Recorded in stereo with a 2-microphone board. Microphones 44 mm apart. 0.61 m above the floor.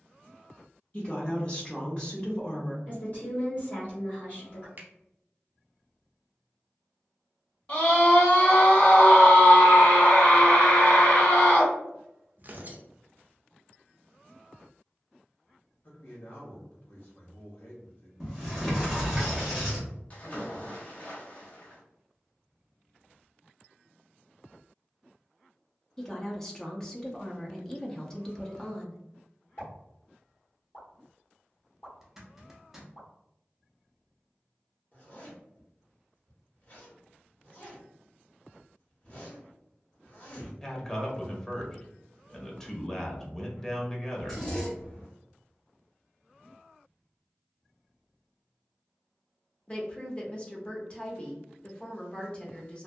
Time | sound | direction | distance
0.9 | a woman speaking | 30° left (ahead or behind) | 0.8 m
2.9 | a woman speaking | 40° left (ahead or behind) | 1.5 m
4.8 | a finger snap | 40° right (ahead or behind) | 0.7 m
7.7 | a scream | 30° left (ahead or behind) | 1.0 m
12.4 | tearing paper | 40° right (ahead or behind) | 0.5 m
15.8 | a man speaking | 45° left (ahead or behind) | 1.2 m
18.2 | a sliding door | 10° left (ahead or behind) | 1.1 m
20.1 | a splash | 35° left (ahead or behind) | 0.9 m
26.0 | a woman speaking | 15° left (ahead or behind) | 0.6 m
29.6 | a pop | 45° left (ahead or behind) | 1.4 m
32.0 | a zipper | 5° right (ahead or behind) | 0.6 m
34.9 | a zipper | 45° left (ahead or behind) | 1.3 m
40.6 | a man speaking | 15° left (ahead or behind) | 0.7 m
44.2 | a zipper | 10° left (ahead or behind) | 1.2 m
49.7 | a woman speaking | 30° left (ahead or behind) | 0.7 m